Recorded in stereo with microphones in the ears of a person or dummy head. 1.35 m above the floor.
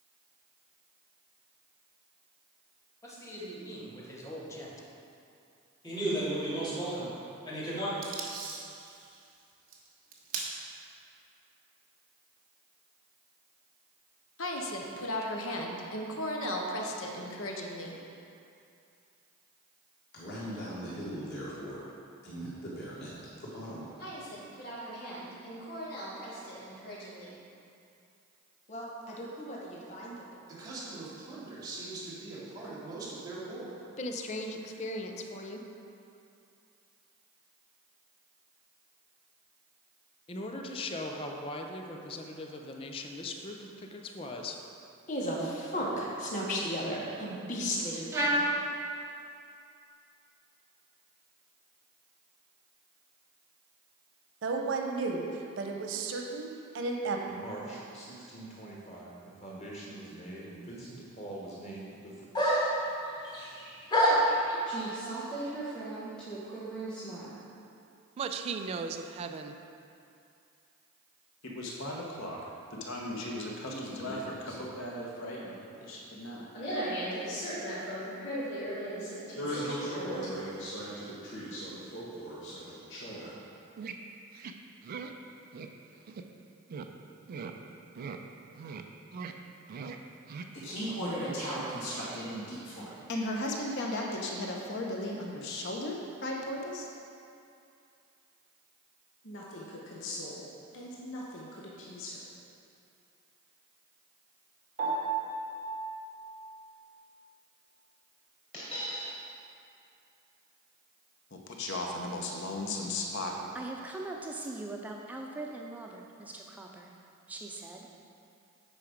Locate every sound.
3.0 s a man speaking: 20° left (ahead or behind), 2.5 m
5.8 s a man speaking: 25° left (ahead or behind), 3 m
8.0 s tape being pulled: 45° right (ahead or behind), 1.2 m
14.4 s a woman speaking: 65° left (ahead or behind), 0.9 m
20.1 s a man speaking: 50° left (ahead or behind), 2.0 m
24.0 s a woman speaking: 60° left (ahead or behind), 2.5 m
28.7 s a woman speaking: 40° left (ahead or behind), 1.2 m
30.5 s a man speaking: 25° right (ahead or behind), 3 m
34.0 s a woman speaking: 40° left (ahead or behind), 0.7 m
40.3 s a woman speaking: 35° left (ahead or behind), 0.7 m
45.1 s a woman speaking: 50° left (ahead or behind), 1.7 m
48.1 s a trumpet: 15° right (ahead or behind), 1.5 m
54.4 s a woman speaking: 65° right (ahead or behind), 0.9 m
57.3 s a man speaking: 30° left (ahead or behind), 1.3 m
62.4 s a dog barking: 30° left (ahead or behind), 1.3 m
64.7 s a woman speaking: 5° left (ahead or behind), 1.4 m
68.2 s a woman speaking: 35° right (ahead or behind), 0.6 m
71.4 s a man speaking: 70° left (ahead or behind), 1.1 m
73.7 s a man speaking: 70° left (ahead or behind), 1.4 m
76.5 s a woman speaking: 65° left (ahead or behind), 3 m
79.3 s a man speaking: 70° left (ahead or behind), 1.7 m
83.8 s a squeak: 50° right (ahead or behind), 0.5 m
90.5 s a man speaking: 80° left, 2 m
93.1 s a woman speaking: 60° left (ahead or behind), 0.9 m
99.2 s a woman speaking: 65° left (ahead or behind), 1.0 m
104.8 s a piano: 45° right (ahead or behind), 2.5 m
108.5 s a dropped coin: 30° left (ahead or behind), 1.9 m
111.3 s a man speaking: 60° left (ahead or behind), 0.9 m
113.5 s a woman speaking: 10° right (ahead or behind), 0.6 m